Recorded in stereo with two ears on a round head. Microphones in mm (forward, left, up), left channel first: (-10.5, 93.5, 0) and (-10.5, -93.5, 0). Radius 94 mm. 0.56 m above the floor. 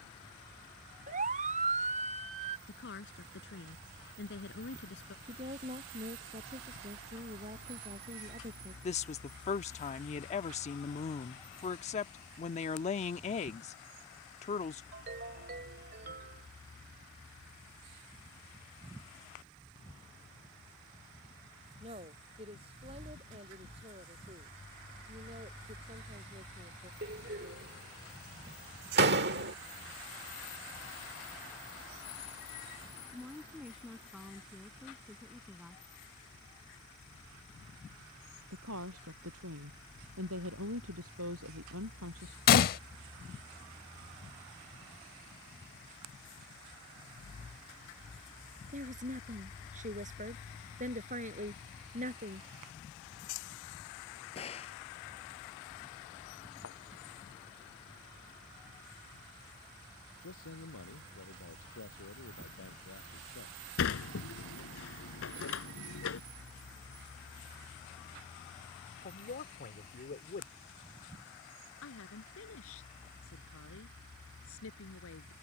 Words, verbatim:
The car struck the train, and they had only to dispose. He dared not make such a suggestion without consulting the other kids. This was the first time he had ever seen the moon, for except when they are laying eggs, turtles. No, it is splendid and it is terrible too. You know, it could sometimes make me a perfect. For more information on volunteer, please visit with us. The car struck the train, and they had only to dispose of the unconscious. There was nothing, she whispered. Then defiantly, nothing. Just send the money, whether by express order or by bank draft or check. From your point of view, it would. I haven't finished, said Polly, snipping away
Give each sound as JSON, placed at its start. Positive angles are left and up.
{"t": 1.1, "sound": "a siren", "side_deg": -40}
{"t": 2.7, "sound": "a woman speaking", "side_deg": 55}
{"t": 5.2, "sound": "a woman speaking", "side_deg": -30}
{"t": 8.8, "sound": "a woman speaking", "side_deg": 35}
{"t": 14.9, "sound": "a ringtone", "side_deg": -50}
{"t": 21.8, "sound": "a woman speaking", "side_deg": -30}
{"t": 27.0, "sound": "a door slam", "side_deg": -55}
{"t": 33.1, "sound": "a woman speaking", "side_deg": -5}
{"t": 38.5, "sound": "a woman speaking", "side_deg": -75}
{"t": 42.5, "sound": "a gunshot", "side_deg": 45}
{"t": 48.7, "sound": "a woman speaking", "side_deg": -35}
{"t": 54.4, "sound": "a gunshot", "side_deg": 30}
{"t": 56.6, "sound": "a thud", "side_deg": 70}
{"t": 60.2, "sound": "a man speaking", "side_deg": 80}
{"t": 63.8, "sound": "a sliding door", "side_deg": 70}
{"t": 69.0, "sound": "a man speaking", "side_deg": 45}
{"t": 71.8, "sound": "a woman speaking", "side_deg": 75}